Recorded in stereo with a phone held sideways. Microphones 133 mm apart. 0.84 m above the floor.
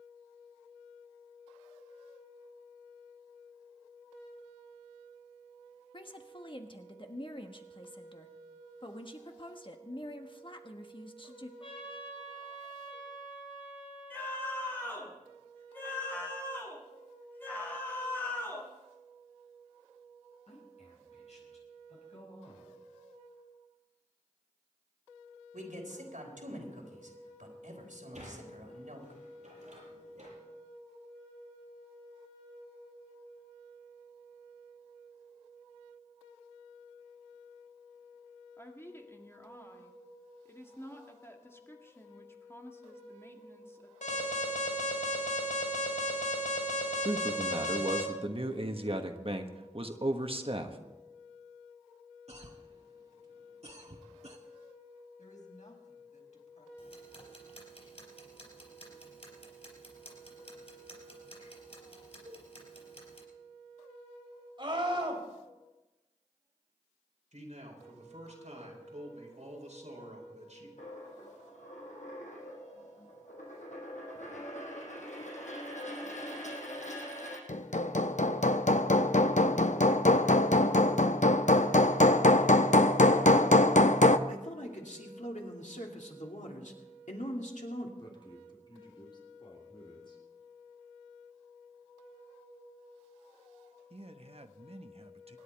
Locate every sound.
5.9 s a woman speaking: 40° left (ahead or behind), 1.3 m
11.6 s a trumpet: 45° left (ahead or behind), 4 m
14.1 s a scream: 15° left (ahead or behind), 6.5 m
20.5 s a man speaking: 55° left (ahead or behind), 6 m
25.5 s a man speaking: 75° right (ahead or behind), 4 m
28.1 s a sliding door: 60° right (ahead or behind), 9 m
38.6 s a woman speaking: 20° left (ahead or behind), 1.8 m
44.0 s an alarm: 70° left (ahead or behind), 4.5 m
47.0 s a man speaking: 45° right (ahead or behind), 1.3 m
52.3 s a cough: 55° right (ahead or behind), 1.1 m
55.2 s a woman speaking: 65° left (ahead or behind), 4.5 m
56.8 s ticking: 50° left (ahead or behind), 4.5 m
62.2 s a cowbell: 30° right (ahead or behind), 7.5 m
64.6 s a scream: 35° right (ahead or behind), 4 m
67.3 s a man speaking: 60° right (ahead or behind), 4 m
70.8 s a dropped coin: 65° left (ahead or behind), 3.5 m
77.5 s hammering: 65° left (ahead or behind), 0.6 m
84.3 s a man speaking: 70° left (ahead or behind), 2.5 m
88.0 s a man speaking: 40° left (ahead or behind), 3 m
93.9 s a man speaking: 50° right (ahead or behind), 0.9 m